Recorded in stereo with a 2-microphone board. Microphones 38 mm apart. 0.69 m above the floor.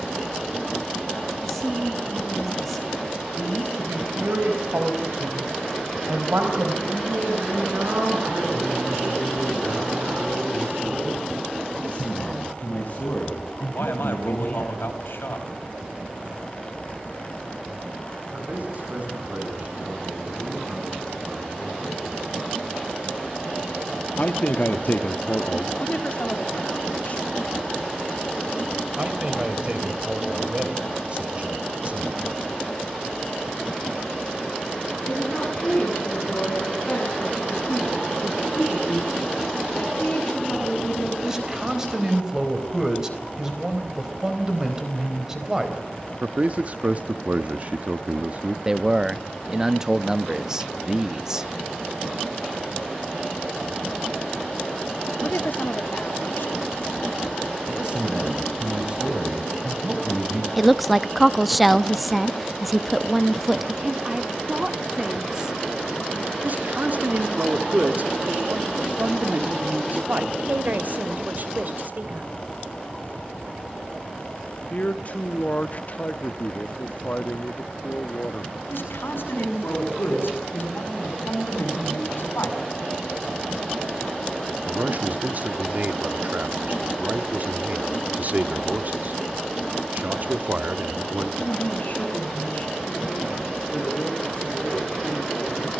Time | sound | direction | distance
1.4 | a woman speaking | centre (ahead or behind) | 7.5 m
3.4 | a woman speaking | 75° right (ahead or behind) | 3.5 m
6.8 | singing | 75° right (ahead or behind) | 5.5 m
11.7 | a man speaking | 40° left (ahead or behind) | 5.5 m
13.7 | a man speaking | 75° left (ahead or behind) | 4.5 m
18.3 | a man speaking | 45° right (ahead or behind) | 9 m
24.2 | a man speaking | 45° left (ahead or behind) | 1.1 m
25.8 | a woman speaking | 35° left (ahead or behind) | 1.9 m
29.0 | a man speaking | 35° right (ahead or behind) | 3.5 m
35.1 | a woman speaking | 40° left (ahead or behind) | 6.5 m
41.2 | a man speaking | 15° right (ahead or behind) | 4 m
46.2 | a man speaking | 40° right (ahead or behind) | 0.8 m
48.6 | a man speaking | 20° right (ahead or behind) | 0.6 m
55.2 | a woman speaking | 60° left (ahead or behind) | 1.8 m
57.7 | a man speaking | 30° right (ahead or behind) | 3 m
60.6 | a woman speaking | 5° right (ahead or behind) | 0.6 m
63.8 | a woman speaking | 20° right (ahead or behind) | 1.3 m
66.4 | a man speaking | 50° right (ahead or behind) | 1.9 m
70.4 | a woman speaking | 50° right (ahead or behind) | 2.5 m
74.7 | a man speaking | 35° left (ahead or behind) | 0.7 m
78.7 | a man speaking | 70° left (ahead or behind) | 6.5 m
84.7 | a man speaking | 50° right (ahead or behind) | 1.1 m
91.4 | a woman speaking | 45° left (ahead or behind) | 8 m
93.7 | a man speaking | 25° left (ahead or behind) | 9.5 m